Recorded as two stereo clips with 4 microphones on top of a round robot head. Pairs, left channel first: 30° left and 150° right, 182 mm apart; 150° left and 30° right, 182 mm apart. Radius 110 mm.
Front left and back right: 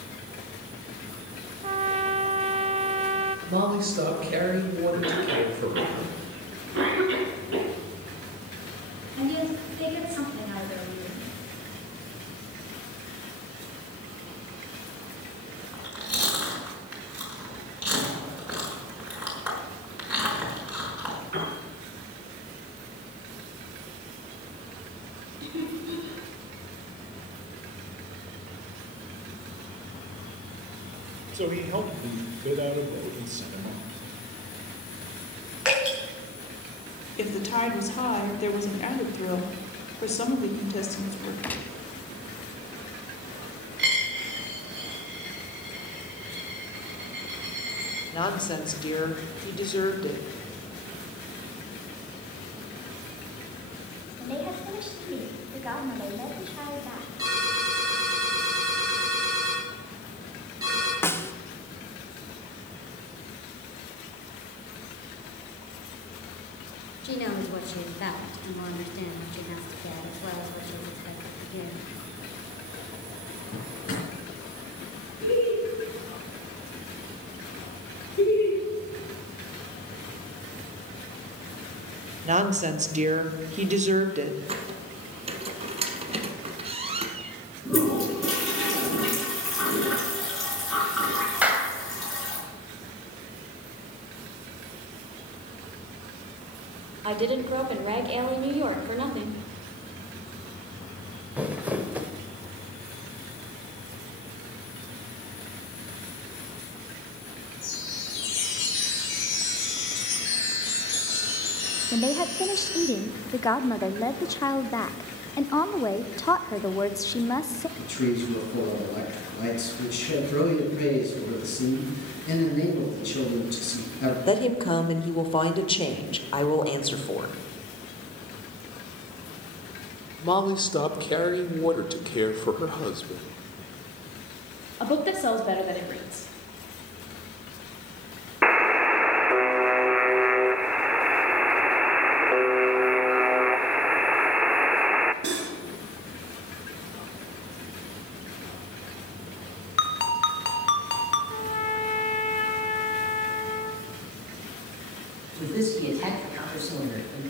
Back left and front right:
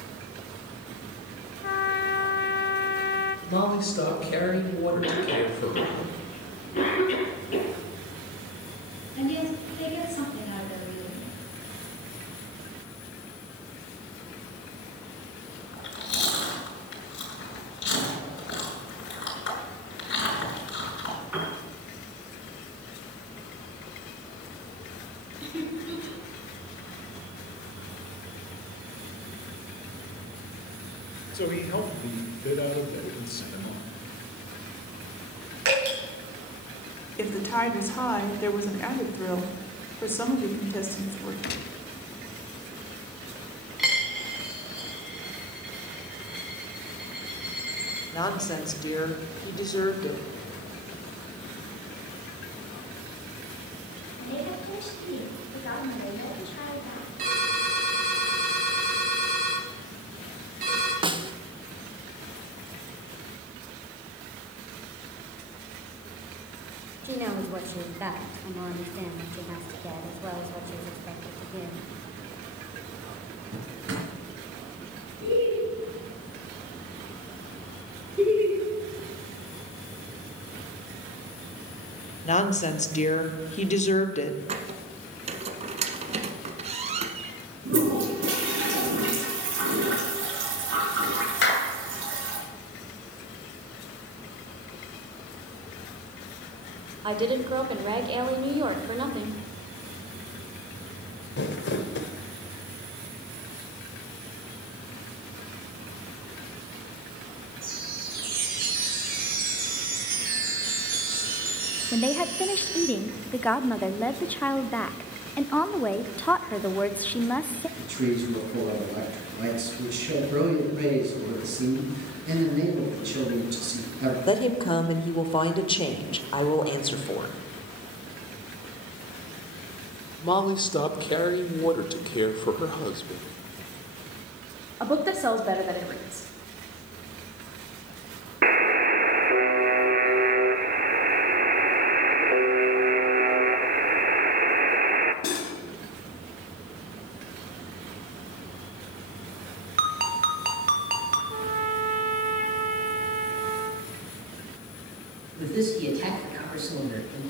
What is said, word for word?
Molly stopped carrying water to Kate for a while. And yet, they get something out of their reading. So he helped me get out of bed and sent him on. If the tide was high, there was an added thrill for some of the contestants working. Nonsense, dear. He deserved it. When they had finished eating, they got in the boat and tried back. She knows what she expects and will understand what she wants to get as well as what she is expected to give. Nonsense, dear. He deserved it. I didn't grow up in Rag Alley, New York for nothing. When they had finished eating, the godmother led the child back, and on the way taught her the words she must say. The trees were full of electric lights, which shed brilliant rays over the scene and enabled the children to see everything. Let him come and he will find a change I will answer for. Molly stopped carrying water to care for her husband. A book that sells better than it reads. Would this be a tactful copper cylinder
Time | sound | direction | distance
1.6 | a trumpet | 160° left | 0.6 m
3.5 | a woman speaking | straight behind | 1.9 m
5.0 | a cough | 160° right | 5 m
9.2 | a woman speaking | 160° right | 6 m
15.7 | chewing | 130° left | 5.5 m
21.3 | a piano | 115° right | 5.5 m
25.4 | laughter | 115° right | 6 m
31.3 | a man speaking | 170° left | 1.6 m
35.6 | dripping | 65° right | 5.5 m
37.2 | a woman speaking | 75° left | 1.9 m
41.4 | a gunshot | 115° left | 1.0 m
43.8 | a dropped coin | 120° right | 4 m
48.1 | a woman speaking | 85° left | 1.5 m
54.2 | a woman speaking | 130° left | 3.5 m
57.2 | a ringtone | 75° right | 5.5 m
61.0 | a snare drum | 30° right | 0.9 m
67.0 | a woman speaking | 45° left | 1.7 m
73.5 | a drawer | 15° right | 4 m
75.2 | laughter | 50° right | 6 m
78.2 | laughter | 50° left | 2.5 m
82.2 | a woman speaking | straight behind | 1.1 m
84.5 | a squeak | 90° right | 0.9 m
87.7 | a toilet flushing | 60° right | 6 m
91.4 | a clap | 130° left | 2.5 m
97.0 | a woman speaking | 95° right | 1.6 m
101.4 | crumpling | 130° left | 1.0 m
107.6 | a chime | 10° left | 4 m
111.9 | a woman speaking | 80° left | 0.7 m
117.8 | a man speaking | straight ahead | 3.5 m
124.3 | a woman speaking | 90° left | 1.4 m
130.2 | a woman speaking | 90° left | 1.1 m
134.8 | a woman speaking | 35° left | 1.0 m
138.4 | a buzzer | 65° right | 0.6 m
145.2 | cutlery clinking | 175° right | 1.7 m
149.8 | a ringtone | 10° left | 1.3 m
151.3 | a trumpet | straight ahead | 1.2 m
155.4 | a man speaking | 70° right | 4 m